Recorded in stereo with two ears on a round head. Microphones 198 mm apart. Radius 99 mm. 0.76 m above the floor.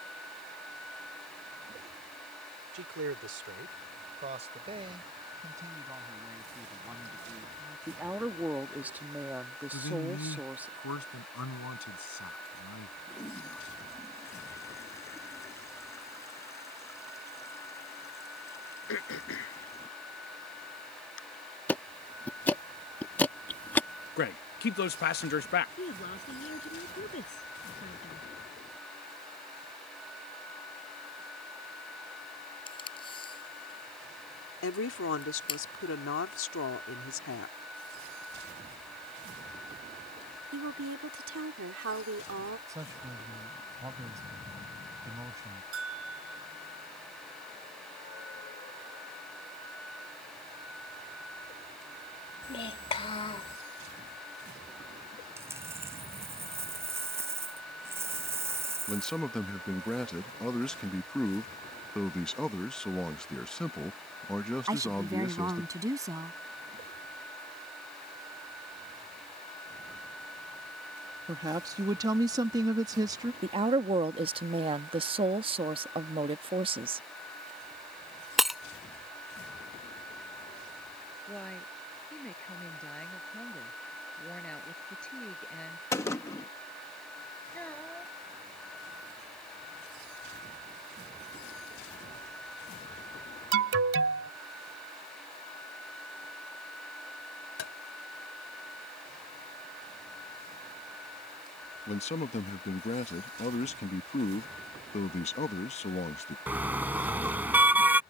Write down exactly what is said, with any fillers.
She cleared the strait, crossed the bay, continued on her way through the one degree. The outer world is to man the sole source. Worse than unwanted sap, right? Greg, keep those passengers back. He has lost a year to my purpose. Every Frondist must put a knot of straw in his hat. You will be able to tell her how we all... Such were the obvious emotions. Because... When some of them have been granted, others can be proved, though these others, so long as they are simple, are just I as obvious as the... I should be very wrong to do so. Perhaps you would tell me something of its history? The outer world is to man the sole source of motive forces. Why, he may come in dying of hunger, worn out with fatigue, and... No. When some of them have been granted, others can be proved, though these others, so long as the...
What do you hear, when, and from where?
2.7 s a man speaking: 70° right (ahead or behind); by 7.8 s 5° right (ahead or behind)
7.9 s a woman speaking: 5° right (ahead or behind)
9.7 s a man speaking: 85° left
13.1 s a toilet flushing: 15° left (ahead or behind)
18.9 s throat clearing: 65° left (ahead or behind)
21.7 s ticking: 10° left (ahead or behind)
24.2 s a man speaking: 45° left (ahead or behind)
25.8 s a woman speaking: 35° left (ahead or behind)
32.7 s tape being pulled: 25° left (ahead or behind)
34.6 s a woman speaking: 65° left (ahead or behind)
40.5 s a woman speaking: 65° right (ahead or behind)
42.7 s a man speaking: 15° right (ahead or behind)
45.7 s a bell: 65° right (ahead or behind)
52.4 s a child speaking: 25° left (ahead or behind)
55.4 s a dropped coin: 10° right (ahead or behind)
58.9 s a man speaking: 5° left (ahead or behind)
64.7 s a woman speaking: 15° right (ahead or behind)
71.3 s a woman speaking: 15° right (ahead or behind)
73.4 s a woman speaking: 25° right (ahead or behind)
78.4 s breaking glass: centre (ahead or behind)
81.3 s a woman speaking: 5° left (ahead or behind)
85.9 s a gunshot: 15° left (ahead or behind)
87.5 s a child speaking: 5° left (ahead or behind)
93.5 s an alarm: 65° right (ahead or behind)
97.6 s tapping: 65° left (ahead or behind)
101.9 s a man speaking: 30° left (ahead or behind)
106.5 s a car horn: 10° right (ahead or behind)